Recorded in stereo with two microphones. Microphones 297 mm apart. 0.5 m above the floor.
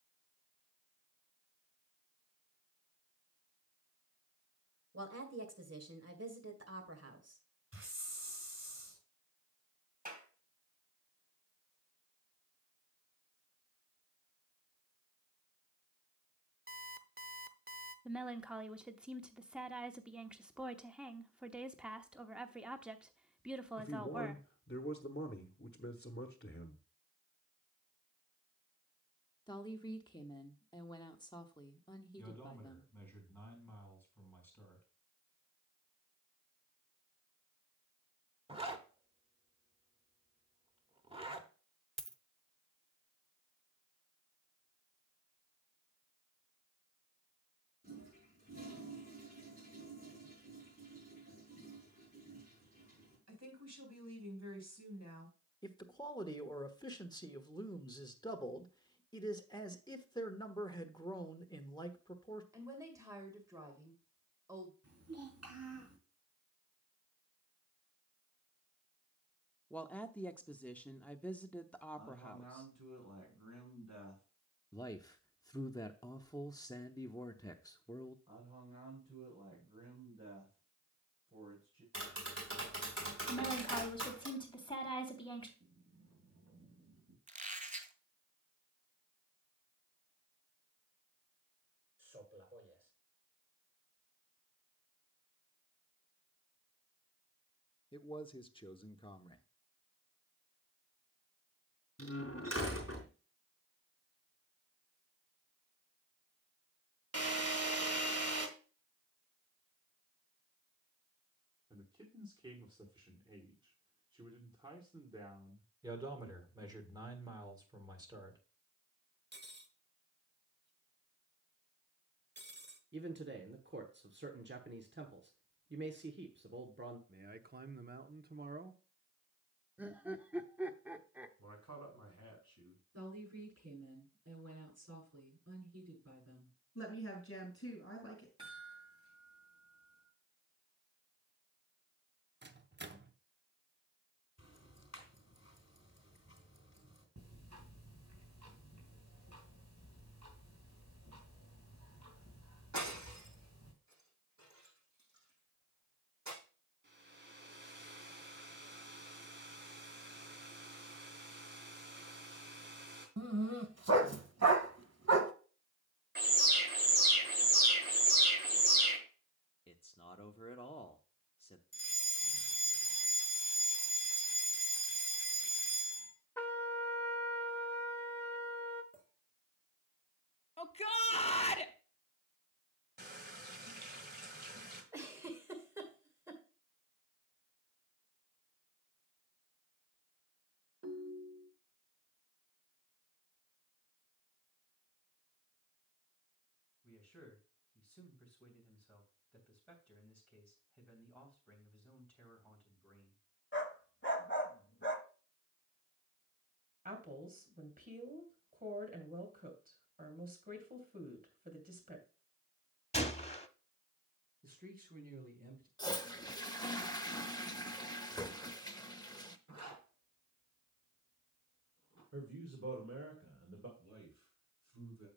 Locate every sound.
4.9 s a woman speaking: 60° right (ahead or behind), 2 m
7.7 s a hiss: 50° right (ahead or behind), 5 m
10.1 s a clap: 30° right (ahead or behind), 2.5 m
16.7 s an alarm clock: 35° right (ahead or behind), 0.7 m
18.1 s a woman speaking: 5° right (ahead or behind), 0.8 m
23.8 s a man speaking: 40° left (ahead or behind), 0.9 m
29.5 s a woman speaking: 15° left (ahead or behind), 1.0 m
32.2 s a man speaking: 5° left (ahead or behind), 4 m
38.5 s a zipper: 20° right (ahead or behind), 1.2 m
42.0 s a dropped coin: centre (ahead or behind), 0.6 m
47.8 s a toilet flushing: 30° right (ahead or behind), 6.5 m
53.3 s a woman speaking: 70° right (ahead or behind), 4 m
55.6 s a man speaking: 15° left (ahead or behind), 1.2 m
62.5 s a woman speaking: 10° right (ahead or behind), 2.5 m
64.8 s a child speaking: 65° right (ahead or behind), 4.5 m
69.7 s a woman speaking: 5° left (ahead or behind), 0.7 m
72.0 s a man speaking: 80° right, 4.5 m
74.7 s a man speaking: 15° left (ahead or behind), 0.7 m
78.3 s a man speaking: 20° right (ahead or behind), 6 m
81.9 s tapping: 50° right (ahead or behind), 4.5 m
83.3 s a woman speaking: 15° left (ahead or behind), 3 m
85.6 s a sliding door: 65° right (ahead or behind), 4 m
87.3 s a squeak: 25° right (ahead or behind), 1.2 m
92.0 s a man speaking: 50° right (ahead or behind), 4.5 m
97.9 s a man speaking: 20° left (ahead or behind), 0.8 m
102.0 s a door slam: 50° left (ahead or behind), 3.5 m
107.1 s a drill: 60° right (ahead or behind), 1.5 m
111.7 s a man speaking: 15° right (ahead or behind), 1.7 m
115.8 s a man speaking: 15° right (ahead or behind), 1.9 m
119.3 s cutlery clinking: 35° right (ahead or behind), 1.1 m
122.9 s a man speaking: 40° right (ahead or behind), 1.0 m
127.1 s a man speaking: 35° right (ahead or behind), 0.8 m
129.8 s laughter: 5° right (ahead or behind), 1.0 m
131.4 s a man speaking: 70° right (ahead or behind), 4.5 m
132.9 s a woman speaking: 60° right (ahead or behind), 6 m
136.8 s a woman speaking: 50° left (ahead or behind), 3 m
138.4 s a chime: 15° right (ahead or behind), 5 m
142.4 s a microwave: 40° right (ahead or behind), 0.8 m
144.4 s ticking: 45° left (ahead or behind), 3.5 m
147.2 s ticking: 70° right (ahead or behind), 3.5 m
152.7 s breaking glass: 80° right, 5.5 m
156.8 s a hair dryer: 40° right (ahead or behind), 2.5 m
163.2 s a dog barking: 60° right (ahead or behind), 1.0 m
166.2 s an alarm: 35° right (ahead or behind), 2 m
169.7 s a man speaking: 20° left (ahead or behind), 0.7 m
171.7 s a fire alarm: 45° right (ahead or behind), 3 m
176.4 s a trumpet: 5° left (ahead or behind), 0.9 m
178.9 s a clink: 5° left (ahead or behind), 4 m
180.6 s a shout: 20° left (ahead or behind), 0.8 m
183.0 s a running tap: 35° right (ahead or behind), 1.9 m
184.9 s a giggle: 10° right (ahead or behind), 1.8 m
190.8 s a ringtone: 55° right (ahead or behind), 0.8 m
196.8 s a man speaking: 5° left (ahead or behind), 3 m
203.5 s a dog barking: 40° left (ahead or behind), 0.9 m
206.8 s a woman speaking: 30° right (ahead or behind), 2.5 m
212.9 s a gunshot: 25° left (ahead or behind), 0.7 m
214.4 s a man speaking: 30° right (ahead or behind), 3.5 m
215.8 s a toilet flushing: 15° left (ahead or behind), 0.8 m
219.5 s a zipper: 85° right, 7 m
222.1 s a man speaking: 55° right (ahead or behind), 1.8 m
223.8 s a man speaking: 80° right, 6.5 m